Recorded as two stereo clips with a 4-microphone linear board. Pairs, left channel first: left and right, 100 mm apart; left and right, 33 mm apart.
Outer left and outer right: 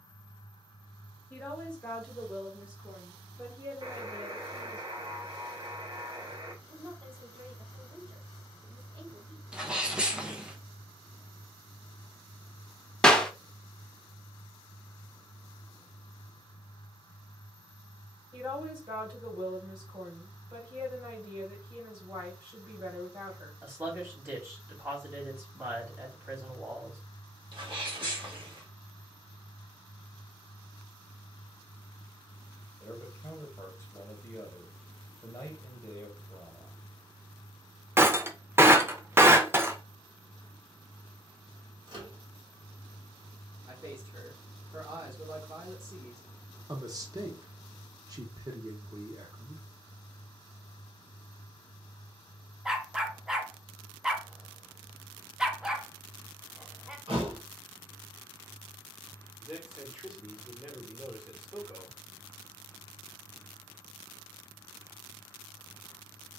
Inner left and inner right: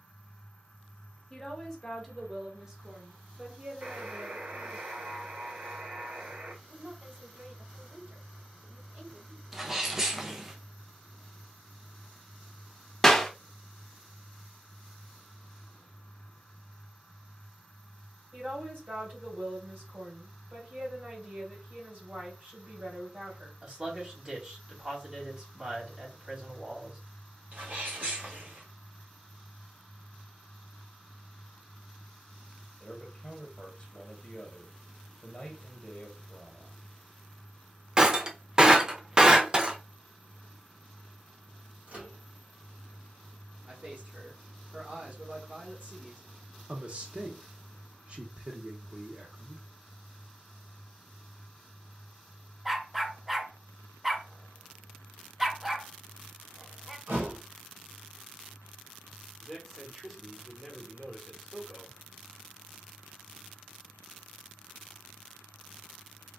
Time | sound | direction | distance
1.3 | a woman speaking | 20° left (ahead or behind) | 1.5 m
3.8 | a buzzer | 55° right (ahead or behind) | 1.2 m
6.6 | a woman speaking | 55° right (ahead or behind) | 1.9 m
9.5 | a sneeze | 10° right (ahead or behind) | 0.7 m
13.0 | a clap | 10° left (ahead or behind) | 0.6 m
18.3 | a woman speaking | 45° right (ahead or behind) | 2 m
23.6 | a man speaking | 25° right (ahead or behind) | 2.5 m
27.5 | a sneeze | 55° right (ahead or behind) | 2 m
32.8 | a man speaking | 20° left (ahead or behind) | 1.2 m
38.0 | breaking glass | 25° right (ahead or behind) | 0.6 m
41.9 | a microwave | 45° right (ahead or behind) | 1.7 m
43.7 | a man speaking | 30° right (ahead or behind) | 1.5 m
46.7 | a man speaking | 40° right (ahead or behind) | 0.9 m
52.6 | a dog barking | 5° right (ahead or behind) | 0.7 m
57.1 | a thud | 65° right (ahead or behind) | 1.7 m
59.4 | a man speaking | 5° right (ahead or behind) | 1.4 m